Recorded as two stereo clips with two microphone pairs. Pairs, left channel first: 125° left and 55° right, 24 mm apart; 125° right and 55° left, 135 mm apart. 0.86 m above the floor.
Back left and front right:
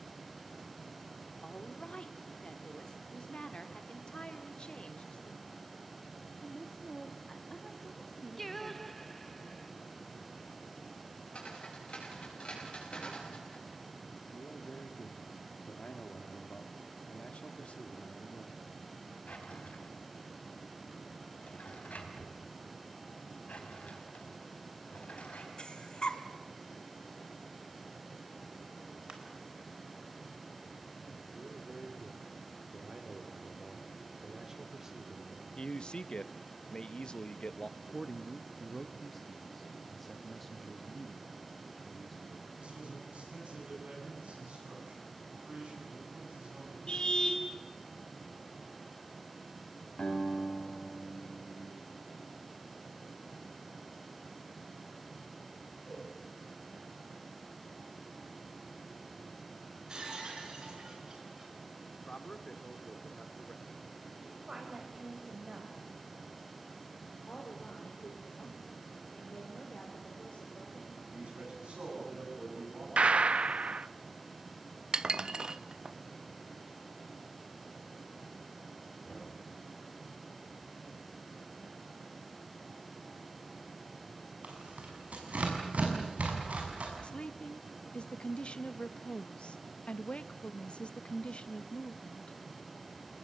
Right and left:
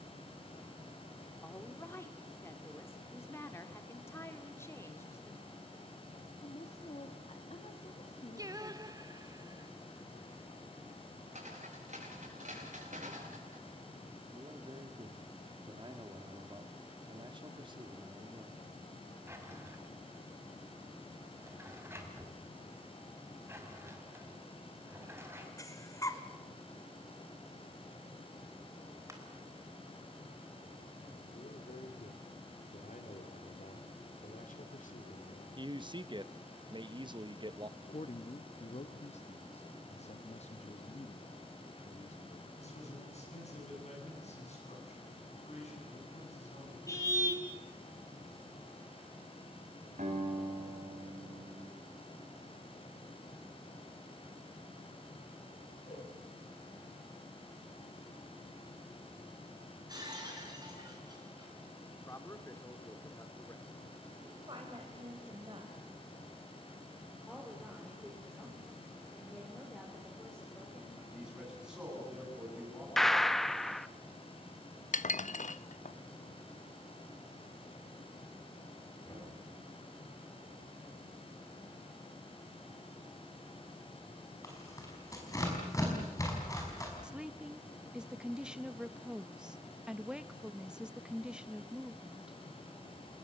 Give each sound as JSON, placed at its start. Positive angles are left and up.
{"t": 1.4, "sound": "a woman speaking", "azimuth_deg": 165, "distance_m": 2.0}
{"t": 6.4, "sound": "a woman speaking", "azimuth_deg": -155, "distance_m": 1.6}
{"t": 8.4, "sound": "singing", "azimuth_deg": 55, "distance_m": 0.5}
{"t": 11.3, "sound": "footsteps", "azimuth_deg": 85, "distance_m": 8.0}
{"t": 14.3, "sound": "a man speaking", "azimuth_deg": 110, "distance_m": 2.0}
{"t": 19.3, "sound": "a drawer", "azimuth_deg": 130, "distance_m": 3.5}
{"t": 25.6, "sound": "breathing", "azimuth_deg": 170, "distance_m": 1.8}
{"t": 29.1, "sound": "crushing", "azimuth_deg": -10, "distance_m": 4.0}
{"t": 31.3, "sound": "a man speaking", "azimuth_deg": -125, "distance_m": 2.5}
{"t": 35.6, "sound": "a man speaking", "azimuth_deg": 95, "distance_m": 0.7}
{"t": 37.8, "sound": "a man speaking", "azimuth_deg": -155, "distance_m": 0.7}
{"t": 42.6, "sound": "a man speaking", "azimuth_deg": -90, "distance_m": 8.5}
{"t": 46.9, "sound": "a car horn", "azimuth_deg": 170, "distance_m": 3.5}
{"t": 50.0, "sound": "a guitar", "azimuth_deg": 80, "distance_m": 5.0}
{"t": 55.9, "sound": "a whoosh", "azimuth_deg": -150, "distance_m": 8.5}
{"t": 59.9, "sound": "breaking glass", "azimuth_deg": -5, "distance_m": 5.5}
{"t": 61.9, "sound": "a man speaking", "azimuth_deg": 170, "distance_m": 2.0}
{"t": 64.2, "sound": "a woman speaking", "azimuth_deg": 0, "distance_m": 3.5}
{"t": 67.2, "sound": "a woman speaking", "azimuth_deg": 150, "distance_m": 3.5}
{"t": 71.1, "sound": "a man speaking", "azimuth_deg": -25, "distance_m": 10.0}
{"t": 73.0, "sound": "a gunshot", "azimuth_deg": -35, "distance_m": 0.7}
{"t": 74.9, "sound": "dishes clattering", "azimuth_deg": -115, "distance_m": 0.6}
{"t": 79.0, "sound": "knocking", "azimuth_deg": 180, "distance_m": 9.5}
{"t": 84.4, "sound": "tearing paper", "azimuth_deg": -55, "distance_m": 6.0}
{"t": 87.0, "sound": "a woman speaking", "azimuth_deg": 135, "distance_m": 0.7}